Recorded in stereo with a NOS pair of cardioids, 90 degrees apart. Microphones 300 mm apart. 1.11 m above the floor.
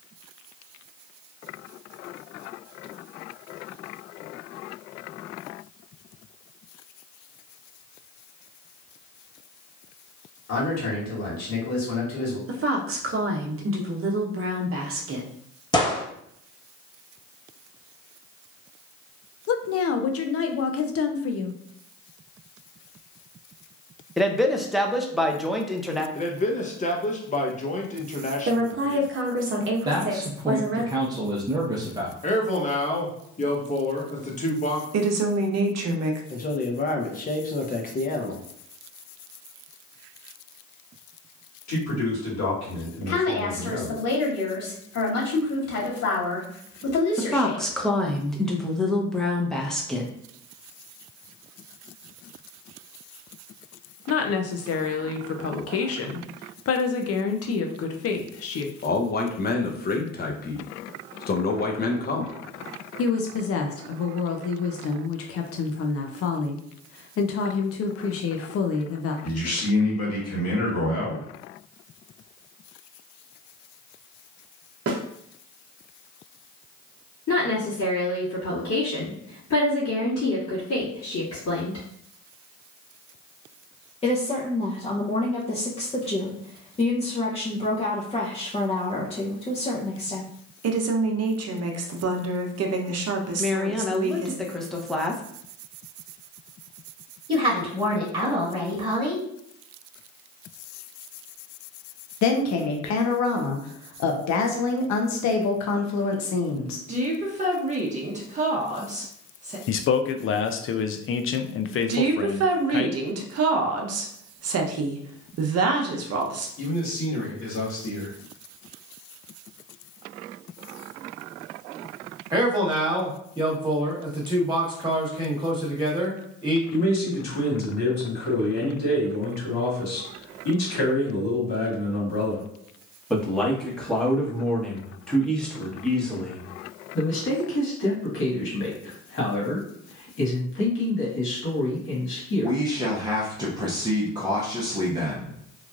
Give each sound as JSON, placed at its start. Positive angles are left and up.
{"t": 10.5, "sound": "a man speaking", "azimuth_deg": 65, "distance_m": 1.8}
{"t": 12.5, "sound": "a woman speaking", "azimuth_deg": -50, "distance_m": 0.9}
{"t": 15.7, "sound": "a gunshot", "azimuth_deg": 15, "distance_m": 1.2}
{"t": 19.5, "sound": "a woman speaking", "azimuth_deg": 50, "distance_m": 0.6}
{"t": 24.2, "sound": "a man speaking", "azimuth_deg": 0, "distance_m": 0.6}
{"t": 26.1, "sound": "a man speaking", "azimuth_deg": 25, "distance_m": 0.8}
{"t": 28.5, "sound": "a woman speaking", "azimuth_deg": -45, "distance_m": 0.9}
{"t": 29.8, "sound": "a man speaking", "azimuth_deg": -15, "distance_m": 0.7}
{"t": 32.2, "sound": "a man speaking", "azimuth_deg": 25, "distance_m": 1.1}
{"t": 34.9, "sound": "a woman speaking", "azimuth_deg": -70, "distance_m": 0.7}
{"t": 36.3, "sound": "a man speaking", "azimuth_deg": 30, "distance_m": 0.8}
{"t": 41.7, "sound": "a man speaking", "azimuth_deg": 65, "distance_m": 1.8}
{"t": 43.0, "sound": "a woman speaking", "azimuth_deg": 65, "distance_m": 1.8}
{"t": 47.2, "sound": "a woman speaking", "azimuth_deg": 0, "distance_m": 0.8}
{"t": 54.1, "sound": "a woman speaking", "azimuth_deg": 55, "distance_m": 0.6}
{"t": 58.8, "sound": "a man speaking", "azimuth_deg": 35, "distance_m": 0.8}
{"t": 63.0, "sound": "a woman speaking", "azimuth_deg": 50, "distance_m": 0.6}
{"t": 69.2, "sound": "a man speaking", "azimuth_deg": 60, "distance_m": 1.6}
{"t": 74.9, "sound": "a snare drum", "azimuth_deg": -55, "distance_m": 0.8}
{"t": 77.3, "sound": "a woman speaking", "azimuth_deg": 60, "distance_m": 1.8}
{"t": 84.0, "sound": "a woman speaking", "azimuth_deg": 20, "distance_m": 0.7}
{"t": 90.6, "sound": "a woman speaking", "azimuth_deg": -60, "distance_m": 0.8}
{"t": 93.4, "sound": "a woman speaking", "azimuth_deg": 0, "distance_m": 0.7}
{"t": 97.3, "sound": "a woman speaking", "azimuth_deg": -15, "distance_m": 1.7}
{"t": 102.2, "sound": "a woman speaking", "azimuth_deg": 70, "distance_m": 0.8}
{"t": 106.9, "sound": "a woman speaking", "azimuth_deg": -25, "distance_m": 0.9}
{"t": 109.7, "sound": "a man speaking", "azimuth_deg": 45, "distance_m": 0.5}
{"t": 111.9, "sound": "a woman speaking", "azimuth_deg": -60, "distance_m": 0.7}
{"t": 116.6, "sound": "a man speaking", "azimuth_deg": 60, "distance_m": 1.5}
{"t": 122.3, "sound": "a man speaking", "azimuth_deg": -15, "distance_m": 1.5}
{"t": 126.7, "sound": "a man speaking", "azimuth_deg": 65, "distance_m": 1.9}
{"t": 133.1, "sound": "a man speaking", "azimuth_deg": 0, "distance_m": 1.1}
{"t": 136.9, "sound": "a man speaking", "azimuth_deg": 45, "distance_m": 1.5}
{"t": 142.4, "sound": "a man speaking", "azimuth_deg": -15, "distance_m": 0.8}